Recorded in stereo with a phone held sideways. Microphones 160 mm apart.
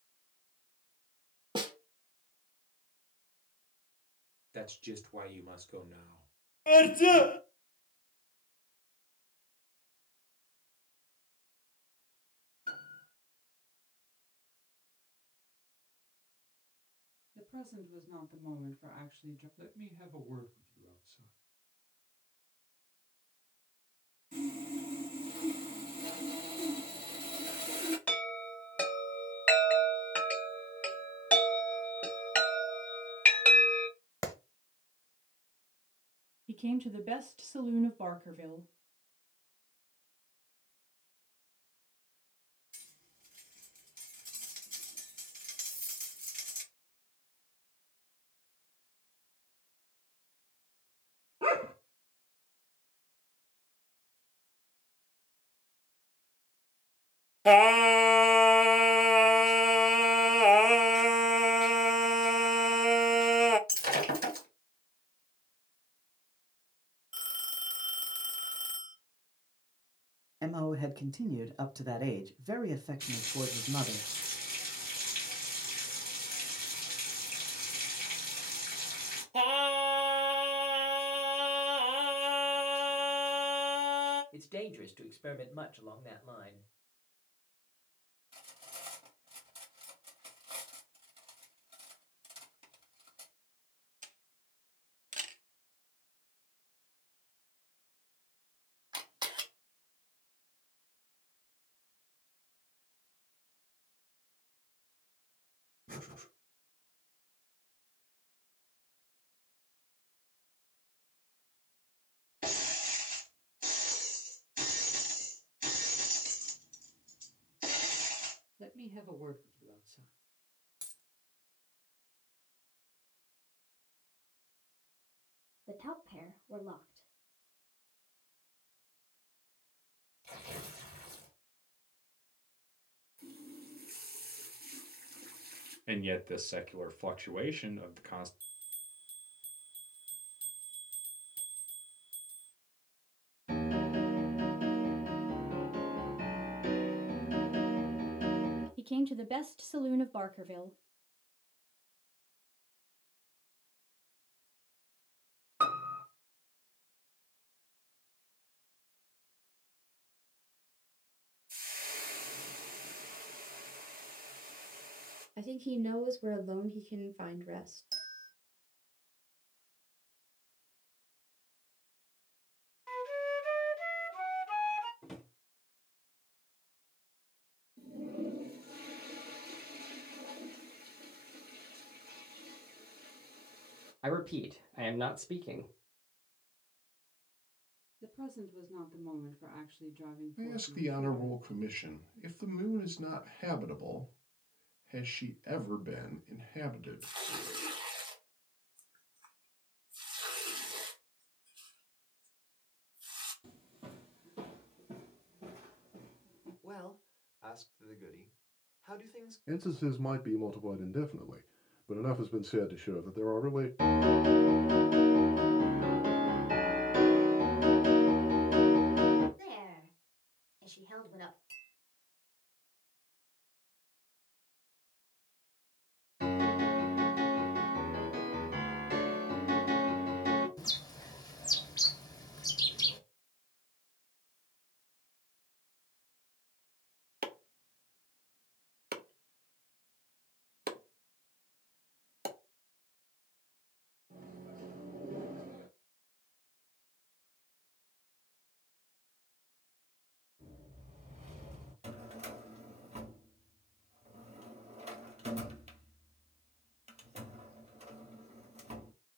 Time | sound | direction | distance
1.6 | a snare drum | 30° right (ahead or behind) | 0.9 m
4.5 | a man speaking | 75° right (ahead or behind) | 1.3 m
6.7 | a scream | 60° left (ahead or behind) | 0.6 m
12.7 | a piano | 65° right (ahead or behind) | 2.5 m
17.4 | a woman speaking | 85° right | 1.7 m
19.6 | a man speaking | 80° right | 1.6 m
24.3 | sawing | 60° right (ahead or behind) | 1.8 m
28.1 | a chime | 10° left (ahead or behind) | 1.1 m
34.2 | a clap | 20° left (ahead or behind) | 0.9 m
36.5 | a woman speaking | 50° right (ahead or behind) | 1.2 m
42.7 | cutlery clinking | 65° right (ahead or behind) | 1.7 m
45.6 | a dropped coin | 70° right (ahead or behind) | 1.3 m
51.4 | a dog barking | 35° right (ahead or behind) | 0.7 m
57.5 | singing | centre (ahead or behind) | 0.6 m
63.7 | breaking glass | 70° right (ahead or behind) | 2.5 m
67.1 | a phone ringing | 55° right (ahead or behind) | 0.7 m
70.4 | a man speaking | 25° right (ahead or behind) | 0.7 m
73.0 | a running tap | 75° right (ahead or behind) | 2.5 m
79.3 | singing | 40° right (ahead or behind) | 1.0 m
84.3 | a man speaking | 15° left (ahead or behind) | 1.0 m
88.3 | cutlery clinking | 35° right (ahead or behind) | 1.5 m
94.0 | a camera shutter | 55° right (ahead or behind) | 0.7 m
98.9 | a camera shutter | 25° right (ahead or behind) | 1.0 m
105.9 | breathing | 60° right (ahead or behind) | 1.8 m
112.4 | breaking glass | 60° right (ahead or behind) | 2.5 m
118.6 | a man speaking | 50° right (ahead or behind) | 1.3 m
120.8 | a dropped coin | 25° right (ahead or behind) | 0.9 m
125.7 | a woman speaking | 40° right (ahead or behind) | 1.1 m
130.2 | tearing paper | 75° right (ahead or behind) | 2 m
133.2 | a running tap | 75° right (ahead or behind) | 1.0 m
135.9 | a man speaking | 60° right (ahead or behind) | 0.8 m
138.4 | a bell | 70° right (ahead or behind) | 1.8 m
143.5 | a piano | 60° right (ahead or behind) | 1.8 m
148.8 | a woman speaking | 35° right (ahead or behind) | 0.7 m
155.6 | a piano | 15° right (ahead or behind) | 0.7 m
161.5 | frying | 65° right (ahead or behind) | 1.1 m
165.4 | a woman speaking | 50° right (ahead or behind) | 1.0 m
167.9 | a bell | 50° right (ahead or behind) | 1.0 m
172.9 | a flute | 5° left (ahead or behind) | 0.7 m
175.0 | a drawer | centre (ahead or behind) | 1.1 m
177.8 | a toilet flushing | 80° right | 0.9 m
184.0 | a man speaking | 30° right (ahead or behind) | 0.7 m
188.0 | a woman speaking | 65° right (ahead or behind) | 1.8 m
190.4 | a man speaking | 65° right (ahead or behind) | 1.4 m
197.0 | tearing paper | 30° right (ahead or behind) | 0.9 m
203.4 | footsteps | 35° right (ahead or behind) | 1.2 m
206.6 | a man speaking | 5° right (ahead or behind) | 1.2 m
209.5 | a man speaking | centre (ahead or behind) | 0.6 m
213.8 | a piano | 60° right (ahead or behind) | 1.3 m
219.4 | a woman speaking | 75° right (ahead or behind) | 2 m
221.5 | a clink | 85° right | 2 m
226.2 | a piano | 70° right (ahead or behind) | 1.8 m
230.6 | a bird | 25° left (ahead or behind) | 0.6 m
237.2 | chopping | 70° right (ahead or behind) | 0.7 m
244.1 | a microwave | 60° right (ahead or behind) | 1.0 m
250.4 | a whoosh | 50° right (ahead or behind) | 2 m
251.8 | a drawer | 45° right (ahead or behind) | 1.1 m